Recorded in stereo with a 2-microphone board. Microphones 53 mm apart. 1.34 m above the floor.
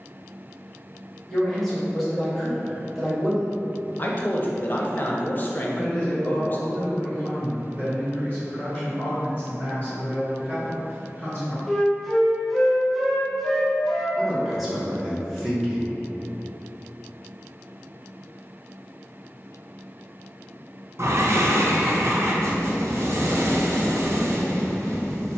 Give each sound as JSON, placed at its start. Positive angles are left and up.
{"t": 1.3, "sound": "a man speaking", "side_deg": 5, "distance_m": 1.3}
{"t": 4.0, "sound": "a man speaking", "side_deg": 35, "distance_m": 0.5}
{"t": 5.7, "sound": "a man speaking", "side_deg": 25, "distance_m": 1.6}
{"t": 11.7, "sound": "a flute", "side_deg": 5, "distance_m": 0.5}
{"t": 14.2, "sound": "a man speaking", "side_deg": -5, "distance_m": 1.1}
{"t": 21.0, "sound": "breathing", "side_deg": -55, "distance_m": 0.5}